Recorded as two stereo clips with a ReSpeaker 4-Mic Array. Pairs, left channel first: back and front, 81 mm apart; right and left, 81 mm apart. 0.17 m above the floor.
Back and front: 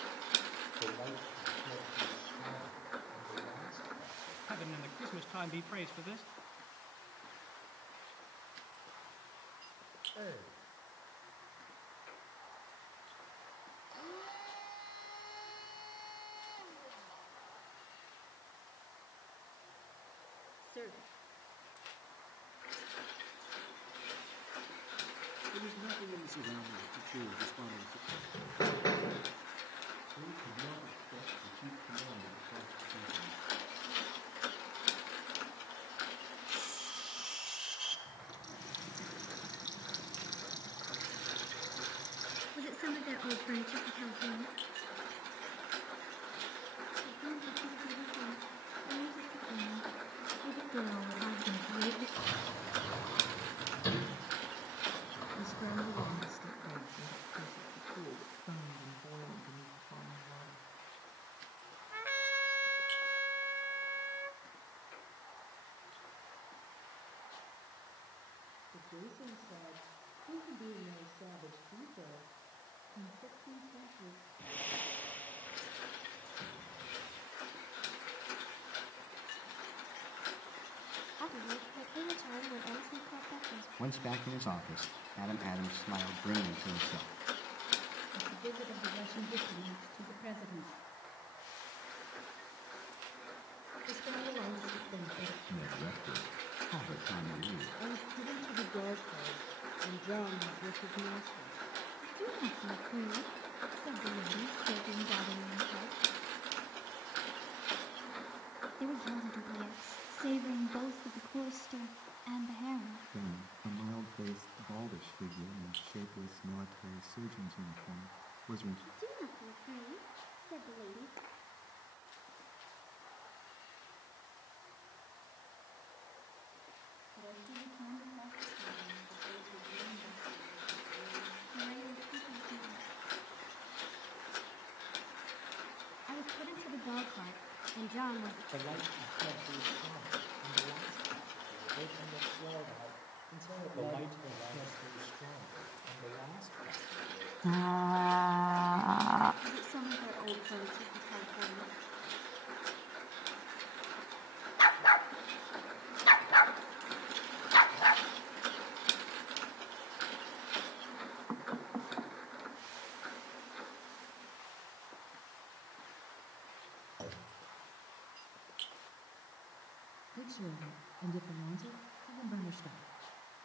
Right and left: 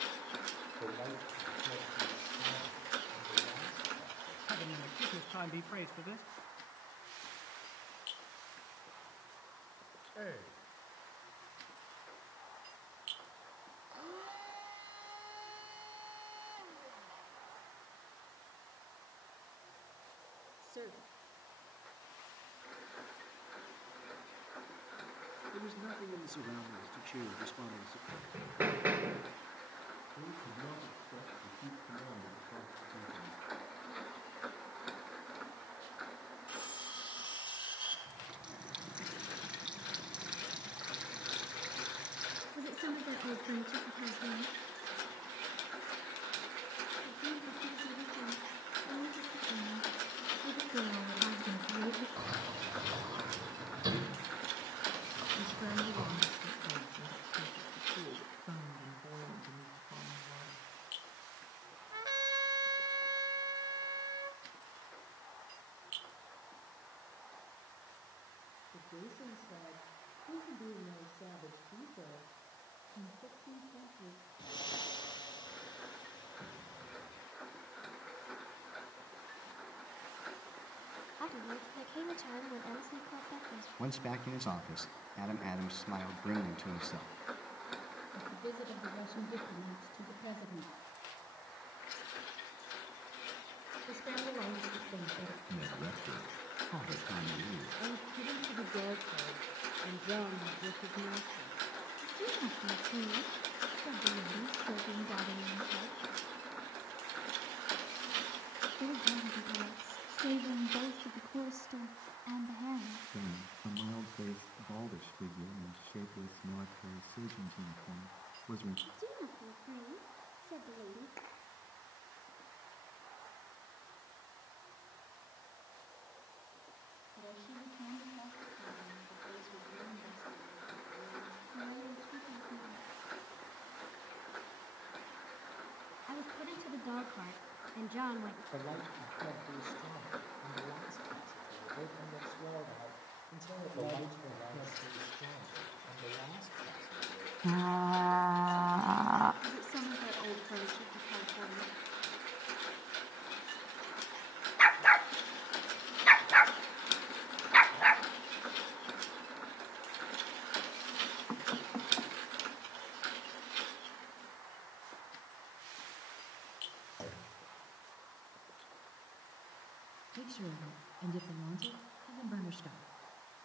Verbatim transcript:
Having in the Christmas time be praised for this. Hey. Serve it. There was nothing in the surroundings to cheer his despondency. We could not expect to keep command of the Constitution. Was it some of their old friends that had had here? It seems like it was everything. Only just the thing. Little girl has been created. His grandmother and his stepparents made up perfect for four, which burned and boiled beneath the farming water. But Jason said, who can be a more savage thief in the sixteenth century? Afterward, there came a time when Emerson caught Beckles. Once back in his office, Adam Adams smiled grimly to himself. At the visit of the Russian diplomat to the president. He scrambled on the seat bench at a Ned Rector, hard upon the ear. And put him to the guard card and drowned that wicked master. Do not be afraid, said the lady, stroking Dadaion's head. They were young biblioteques, savoring both of the cloister and the harem. Then a mild-faced, baldish figure in shapeless military surgeon's uniform was re- Do not be afraid, said the lady. But as she returned across the cabin, the place was reinvested with the glowing, fiery purple glow. I was put into the dog cart, and John went. The light ahead grew strong, and the last passageway opened and swelled out until it the led light to the ahead house. Grew stronger, and the last passageway. Ah. Was it some of their old furniture from California? Take sure of it, and if they want it, have them burn or stop.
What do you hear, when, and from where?
0.8 s a man speaking: 165° right, 7.5 m
4.5 s a man speaking: 85° right, 1.3 m
10.2 s a man speaking: 15° right, 1.8 m
13.9 s a blender: 160° left, 2 m
20.6 s a woman speaking: 115° left, 2.0 m
25.5 s a man speaking: 15° right, 1.4 m
28.1 s hammering: 155° left, 1.1 m
30.2 s a man speaking: 40° right, 7 m
36.5 s cutlery clinking: 85° right, 3 m
38.1 s a running tap: 165° left, 1.5 m
42.5 s a woman speaking: 105° left, 2.5 m
47.0 s a woman speaking: 100° right, 2 m
50.7 s a woman speaking: 130° left, 1.5 m
52.2 s a sliding door: 130° left, 4.5 m
55.4 s a woman speaking: 165° left, 2.0 m
61.9 s a trumpet: 65° left, 1.2 m
68.7 s a woman speaking: 40° right, 7 m
72.9 s a woman speaking: 95° right, 3 m
74.4 s breathing: 110° right, 1.0 m
81.2 s a woman speaking: 140° right, 1.0 m
83.8 s a man speaking: 160° right, 1.1 m
88.2 s a woman speaking: 100° right, 3 m
93.9 s a woman speaking: 25° right, 2 m
95.5 s a man speaking: 155° right, 1.6 m
97.8 s a woman speaking: 165° left, 3 m
102.0 s a woman speaking: 30° right, 1.2 m
108.8 s a woman speaking: 90° left, 1.2 m
113.1 s a man speaking: 60° right, 1.0 m
118.9 s a woman speaking: 110° left, 1.7 m
121.2 s a clap: 40° right, 8.5 m
127.2 s a woman speaking: 60° right, 5.5 m
131.5 s a woman speaking: 115° left, 3 m
136.1 s a woman speaking: 140° left, 1.3 m
138.5 s a man speaking: 120° right, 5.5 m
143.8 s a man speaking: 100° right, 4.5 m
147.4 s frying: 90° left, 0.7 m
149.4 s a woman speaking: 15° right, 1.5 m
154.6 s a dog barking: 165° right, 0.5 m
161.3 s knocking: 15° right, 1.1 m
167.0 s a clunk: 45° right, 1.8 m
170.2 s a woman speaking: 170° right, 2.5 m